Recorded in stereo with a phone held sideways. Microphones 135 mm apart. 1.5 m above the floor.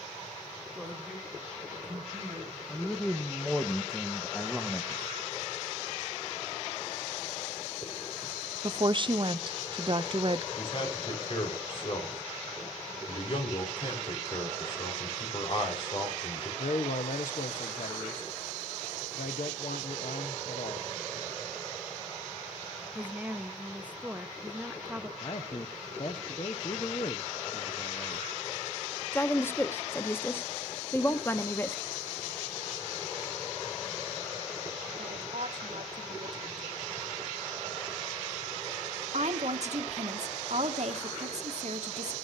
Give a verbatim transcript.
A little modern and ironic. Before she went to Doctor Red. She's had to take care of herself. The young girl can't take care of herself and keep her eyes soft and good. Very well, let us go, said Tyrese. I don't want you on at all. His Mary in the store is not probably. I think best to go through the woods. Drive in the spruce, said Eustace. We won't run any risk. I'm going to do penance all day for Pepsi Sarah to disappear.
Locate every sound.
0.8 s a man speaking: centre (ahead or behind), 3.5 m; by 2.6 s 25° right (ahead or behind), 5.5 m
2.7 s a man speaking: centre (ahead or behind), 1.3 m
8.6 s a woman speaking: 40° right (ahead or behind), 0.7 m
10.6 s a man speaking: 40° left (ahead or behind), 4.5 m
16.6 s a man speaking: 75° left (ahead or behind), 1.1 m
22.9 s a woman speaking: 10° right (ahead or behind), 0.6 m
25.2 s a man speaking: 40° left (ahead or behind), 1.0 m
29.1 s a woman speaking: 15° left (ahead or behind), 1.1 m
35.0 s a woman speaking: 80° right, 1.9 m
39.1 s a woman speaking: 55° right (ahead or behind), 1.1 m